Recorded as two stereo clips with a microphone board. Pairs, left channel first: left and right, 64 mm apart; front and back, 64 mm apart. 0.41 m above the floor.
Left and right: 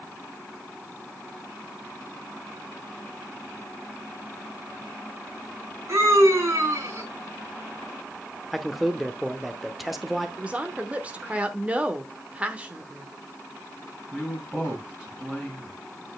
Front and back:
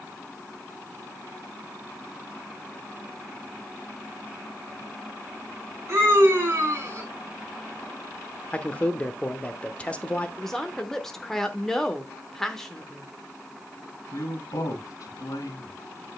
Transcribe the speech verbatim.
I conclude, therefore, that the test of life... It was on her lips to cry out no, passionately. We were both to blame.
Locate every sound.
5.9 s a scream: 130° right, 5.5 m
8.5 s a man speaking: 5° right, 0.7 m
10.4 s a woman speaking: 70° right, 0.9 m
14.1 s a woman speaking: 10° right, 2 m